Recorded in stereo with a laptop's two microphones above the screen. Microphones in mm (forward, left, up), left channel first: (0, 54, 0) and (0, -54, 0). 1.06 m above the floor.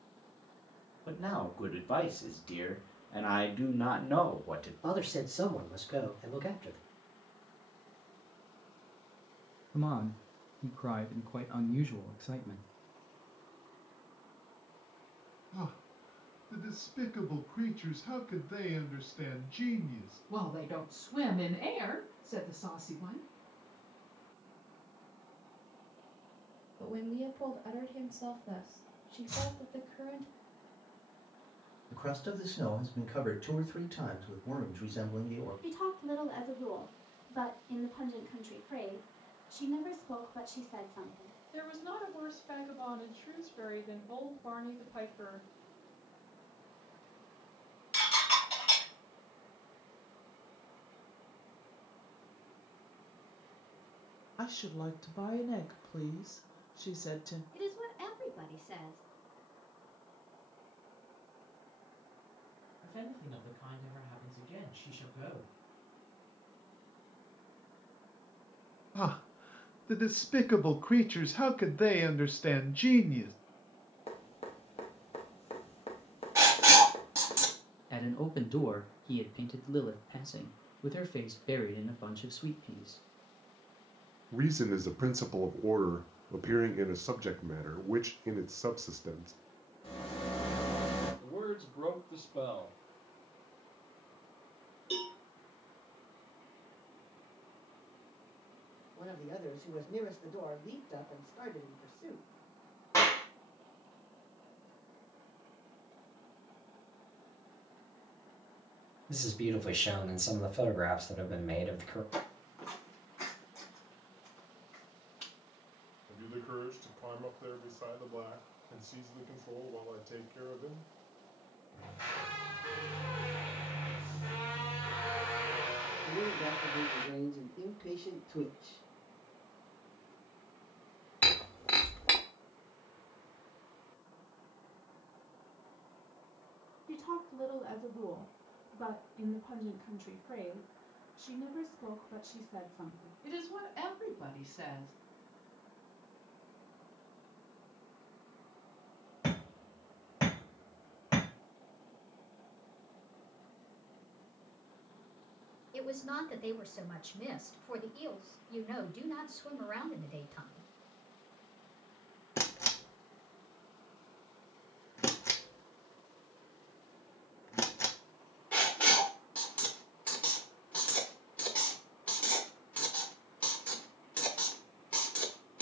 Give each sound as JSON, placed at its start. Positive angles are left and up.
{"t": 1.1, "sound": "a man speaking", "side_deg": 60, "distance_m": 1.4}
{"t": 4.8, "sound": "a man speaking", "side_deg": 30, "distance_m": 2.5}
{"t": 9.7, "sound": "a man speaking", "side_deg": 10, "distance_m": 0.5}
{"t": 15.5, "sound": "a man speaking", "side_deg": 15, "distance_m": 1.4}
{"t": 20.3, "sound": "a woman speaking", "side_deg": 50, "distance_m": 2.5}
{"t": 26.8, "sound": "a woman speaking", "side_deg": 45, "distance_m": 2.5}
{"t": 29.3, "sound": "chopping", "side_deg": 40, "distance_m": 3.0}
{"t": 31.9, "sound": "a man speaking", "side_deg": 20, "distance_m": 1.5}
{"t": 35.6, "sound": "a woman speaking", "side_deg": 25, "distance_m": 1.8}
{"t": 41.5, "sound": "a woman speaking", "side_deg": 35, "distance_m": 1.1}
{"t": 47.9, "sound": "dishes clattering", "side_deg": 65, "distance_m": 1.4}
{"t": 54.4, "sound": "a woman speaking", "side_deg": 35, "distance_m": 0.7}
{"t": 57.5, "sound": "a woman speaking", "side_deg": 5, "distance_m": 0.9}
{"t": 62.8, "sound": "a woman speaking", "side_deg": 35, "distance_m": 3.0}
{"t": 69.0, "sound": "a man speaking", "side_deg": 15, "distance_m": 0.6}
{"t": 74.1, "sound": "dripping", "side_deg": 75, "distance_m": 0.6}
{"t": 76.3, "sound": "writing", "side_deg": -25, "distance_m": 0.6}
{"t": 77.9, "sound": "a man speaking", "side_deg": 40, "distance_m": 0.7}
{"t": 84.3, "sound": "a man speaking", "side_deg": -30, "distance_m": 0.5}
{"t": 89.8, "sound": "a rattle", "side_deg": 55, "distance_m": 1.0}
{"t": 91.2, "sound": "a man speaking", "side_deg": 55, "distance_m": 1.0}
{"t": 94.9, "sound": "a cowbell", "side_deg": 65, "distance_m": 0.9}
{"t": 99.0, "sound": "a man speaking", "side_deg": 35, "distance_m": 1.1}
{"t": 102.9, "sound": "a clap", "side_deg": 25, "distance_m": 0.9}
{"t": 109.1, "sound": "a man speaking", "side_deg": 5, "distance_m": 1.0}
{"t": 112.1, "sound": "footsteps", "side_deg": 15, "distance_m": 1.8}
{"t": 116.1, "sound": "a man speaking", "side_deg": -25, "distance_m": 0.8}
{"t": 121.7, "sound": "a squeak", "side_deg": 55, "distance_m": 2.0}
{"t": 126.0, "sound": "a man speaking", "side_deg": 20, "distance_m": 1.2}
{"t": 131.2, "sound": "breaking glass", "side_deg": 15, "distance_m": 1.2}
{"t": 136.9, "sound": "a woman speaking", "side_deg": 25, "distance_m": 2.0}
{"t": 143.2, "sound": "a woman speaking", "side_deg": 35, "distance_m": 3.0}
{"t": 149.2, "sound": "hammering", "side_deg": 35, "distance_m": 2.0}
{"t": 155.7, "sound": "a woman speaking", "side_deg": 15, "distance_m": 1.2}
{"t": 162.4, "sound": "a camera shutter", "side_deg": 25, "distance_m": 0.5}
{"t": 168.5, "sound": "writing", "side_deg": 15, "distance_m": 0.7}